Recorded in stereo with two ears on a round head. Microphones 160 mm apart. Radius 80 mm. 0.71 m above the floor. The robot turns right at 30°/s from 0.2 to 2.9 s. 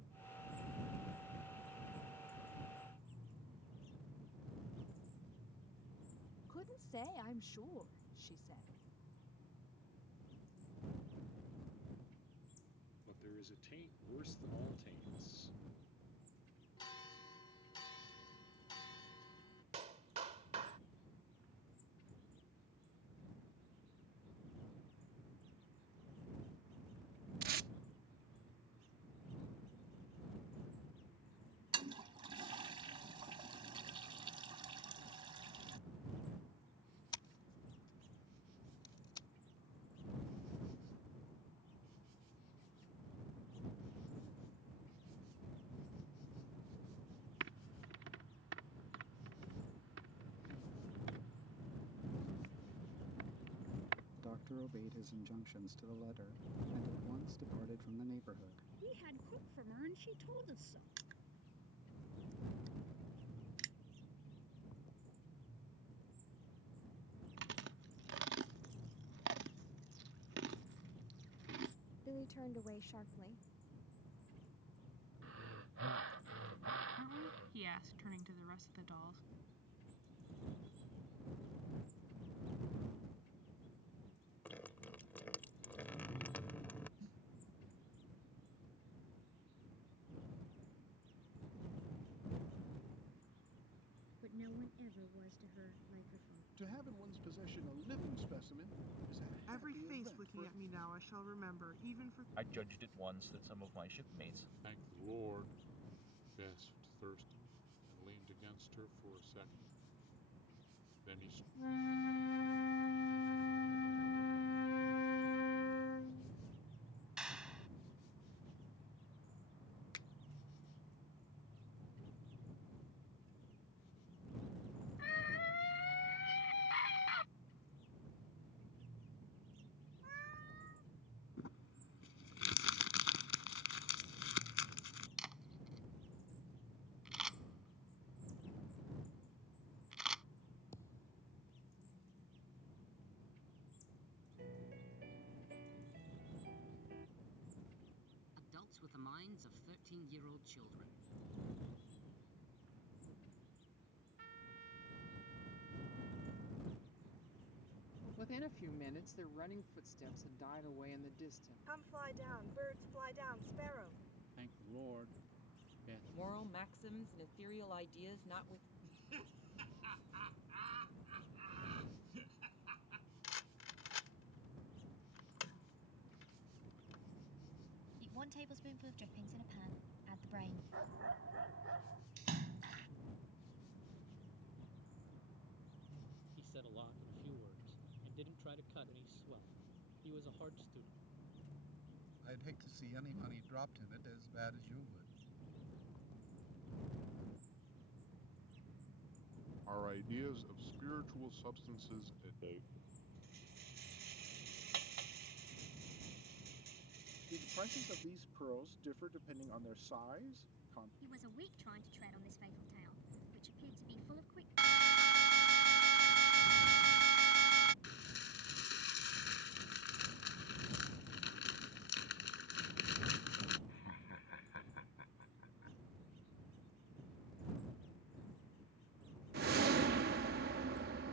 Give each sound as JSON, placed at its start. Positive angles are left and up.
{"t": 6.5, "sound": "a woman speaking", "side_deg": 20}
{"t": 13.1, "sound": "a man speaking", "side_deg": 60}
{"t": 16.8, "sound": "a bell", "side_deg": 25}
{"t": 19.7, "sound": "a clap", "side_deg": -35}
{"t": 27.4, "sound": "tape being pulled", "side_deg": -55}
{"t": 31.7, "sound": "a toilet flushing", "side_deg": -30}
{"t": 37.1, "sound": "scissors", "side_deg": 25}
{"t": 47.4, "sound": "typing on a keyboard", "side_deg": -75}
{"t": 54.2, "sound": "a man speaking", "side_deg": -20}
{"t": 58.8, "sound": "a woman speaking", "side_deg": -70}
{"t": 61.0, "sound": "crushing", "side_deg": -80}
{"t": 67.4, "sound": "chewing", "side_deg": -70}
{"t": 72.0, "sound": "a woman speaking", "side_deg": 15}
{"t": 75.2, "sound": "breathing", "side_deg": -85}
{"t": 77.0, "sound": "a woman speaking", "side_deg": -70}
{"t": 84.5, "sound": "dripping", "side_deg": 10}
{"t": 87.0, "sound": "a snare drum", "side_deg": -90}
{"t": 94.2, "sound": "a woman speaking", "side_deg": -75}
{"t": 96.6, "sound": "a man speaking", "side_deg": -25}
{"t": 99.5, "sound": "a woman speaking", "side_deg": -15}
{"t": 102.4, "sound": "a man speaking", "side_deg": -10}
{"t": 104.6, "sound": "a man speaking", "side_deg": -30}
{"t": 111.5, "sound": "a flute", "side_deg": 65}
{"t": 117.2, "sound": "a clap", "side_deg": -5}
{"t": 119.9, "sound": "a finger snap", "side_deg": 25}
{"t": 125.0, "sound": "a scream", "side_deg": 65}
{"t": 130.0, "sound": "a cat meowing", "side_deg": -60}
{"t": 131.4, "sound": "crumpling", "side_deg": 75}
{"t": 135.2, "sound": "a camera shutter", "side_deg": -5}
{"t": 140.7, "sound": "a thud", "side_deg": 15}
{"t": 144.4, "sound": "a piano", "side_deg": -55}
{"t": 148.4, "sound": "a man speaking", "side_deg": -70}
{"t": 154.2, "sound": "a trumpet", "side_deg": -45}
{"t": 158.2, "sound": "a woman speaking", "side_deg": 40}
{"t": 161.7, "sound": "a woman speaking", "side_deg": -15}
{"t": 164.4, "sound": "a man speaking", "side_deg": -40}
{"t": 166.1, "sound": "a woman speaking", "side_deg": 35}
{"t": 168.8, "sound": "laughter", "side_deg": -30}
{"t": 173.2, "sound": "a rattle", "side_deg": 80}
{"t": 178.0, "sound": "a woman speaking", "side_deg": -45}
{"t": 180.7, "sound": "a dog barking", "side_deg": -75}
{"t": 182.2, "sound": "a splash", "side_deg": -55}
{"t": 186.4, "sound": "a man speaking", "side_deg": -70}
{"t": 192.2, "sound": "a man speaking", "side_deg": -60}
{"t": 199.7, "sound": "a man speaking", "side_deg": -25}
{"t": 202.4, "sound": "a rattle", "side_deg": -55}
{"t": 207.3, "sound": "a man speaking", "side_deg": -35}
{"t": 211.0, "sound": "a man speaking", "side_deg": -60}
{"t": 214.6, "sound": "an alarm", "side_deg": -60}
{"t": 217.8, "sound": "dishes clattering", "side_deg": 65}
{"t": 223.7, "sound": "laughter", "side_deg": 75}
{"t": 229.3, "sound": "a whoosh", "side_deg": -55}